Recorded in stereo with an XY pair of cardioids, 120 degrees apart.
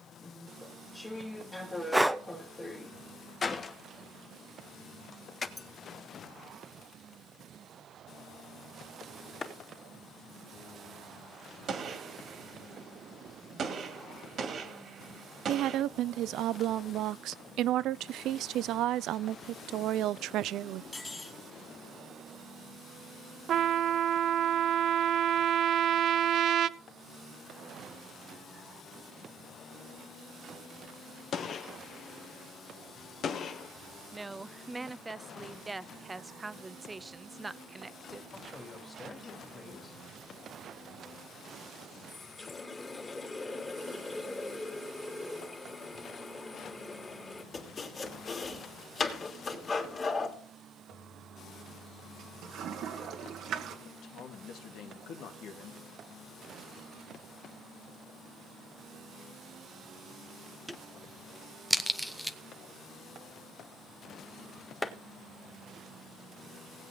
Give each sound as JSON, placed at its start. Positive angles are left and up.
{"t": 0.2, "sound": "chewing", "azimuth_deg": 10, "distance_m": 2.0}
{"t": 1.9, "sound": "breathing", "azimuth_deg": -5, "distance_m": 0.8}
{"t": 3.4, "sound": "a door slam", "azimuth_deg": 35, "distance_m": 1.4}
{"t": 5.6, "sound": "a clink", "azimuth_deg": 15, "distance_m": 3.5}
{"t": 9.4, "sound": "a clap", "azimuth_deg": 30, "distance_m": 3.5}
{"t": 11.7, "sound": "a gunshot", "azimuth_deg": -50, "distance_m": 2.5}
{"t": 15.5, "sound": "a woman speaking", "azimuth_deg": -70, "distance_m": 0.5}
{"t": 20.9, "sound": "cutlery clinking", "azimuth_deg": 15, "distance_m": 3.5}
{"t": 23.5, "sound": "a trumpet", "azimuth_deg": -55, "distance_m": 0.6}
{"t": 31.3, "sound": "a gunshot", "azimuth_deg": 50, "distance_m": 1.2}
{"t": 34.1, "sound": "a woman speaking", "azimuth_deg": -15, "distance_m": 0.6}
{"t": 38.3, "sound": "a man speaking", "azimuth_deg": 25, "distance_m": 3.5}
{"t": 42.1, "sound": "a running tap", "azimuth_deg": 20, "distance_m": 3.0}
{"t": 47.5, "sound": "chopping", "azimuth_deg": 35, "distance_m": 3.0}
{"t": 50.9, "sound": "a toilet flushing", "azimuth_deg": -65, "distance_m": 1.8}
{"t": 53.9, "sound": "a man speaking", "azimuth_deg": 70, "distance_m": 2.5}
{"t": 60.7, "sound": "a crack", "azimuth_deg": 0, "distance_m": 1.0}
{"t": 64.8, "sound": "a clap", "azimuth_deg": 15, "distance_m": 1.5}